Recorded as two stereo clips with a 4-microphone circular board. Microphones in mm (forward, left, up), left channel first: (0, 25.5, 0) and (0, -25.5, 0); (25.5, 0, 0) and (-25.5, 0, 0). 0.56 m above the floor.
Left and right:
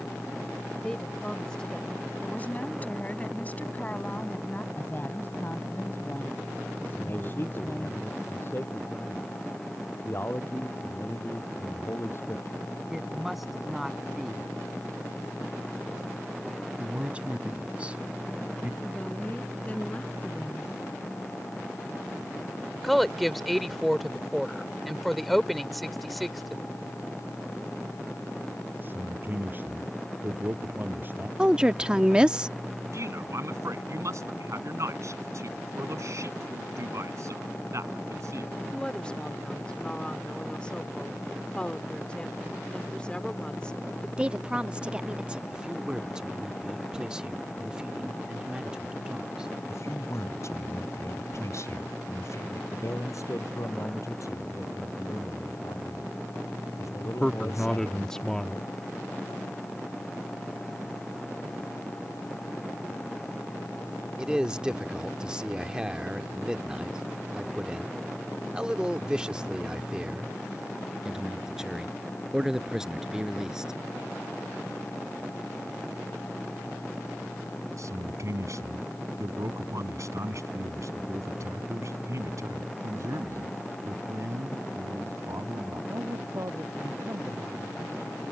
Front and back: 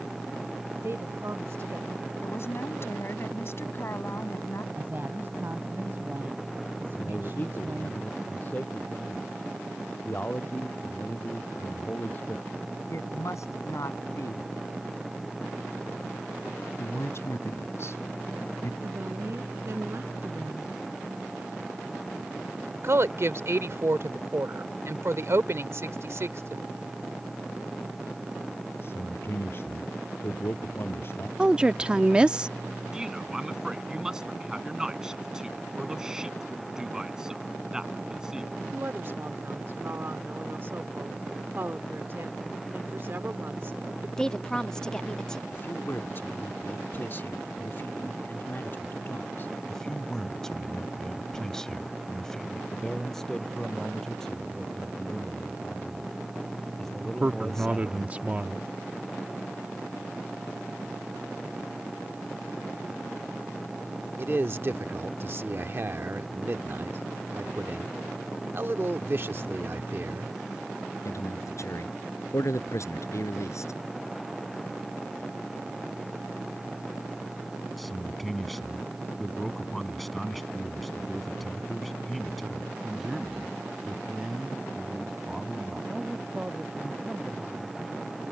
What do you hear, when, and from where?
0.8 s a woman speaking: 165° left
2.2 s a woman speaking: 30° left
4.7 s a woman speaking: 135° left
7.0 s a man speaking: 50° left
12.9 s a woman speaking: straight ahead
16.8 s a man speaking: 25° right
18.8 s a woman speaking: 150° left
22.8 s a woman speaking: straight behind
28.8 s a man speaking: 40° right
31.4 s a woman speaking: 140° right
32.9 s a man speaking: 105° right
38.7 s a woman speaking: 160° left
44.2 s a woman speaking: 55° right
45.5 s a man speaking: 20° right
49.7 s a man speaking: 80° left
52.7 s a man speaking: 80° left
57.2 s a man speaking: 155° left
64.2 s a man speaking: 160° right
71.0 s a man speaking: 10° right
77.8 s a man speaking: 90° right
82.8 s a man speaking: 95° right
85.9 s a man speaking: 105° right